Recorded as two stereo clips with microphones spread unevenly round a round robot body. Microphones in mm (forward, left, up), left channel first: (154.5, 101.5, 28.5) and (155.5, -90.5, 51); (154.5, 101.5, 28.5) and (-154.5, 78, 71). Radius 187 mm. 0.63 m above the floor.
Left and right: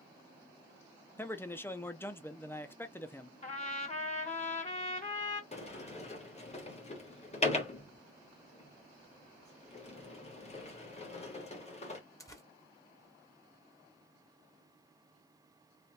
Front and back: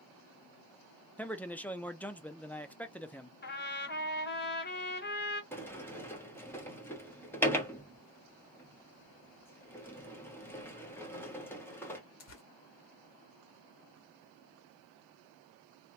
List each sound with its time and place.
1.2 s a man speaking: 55° left, 0.5 m
3.4 s a trumpet: 50° left, 2 m
5.5 s a sliding door: 75° left, 1.4 m
12.2 s tearing paper: 20° left, 1.5 m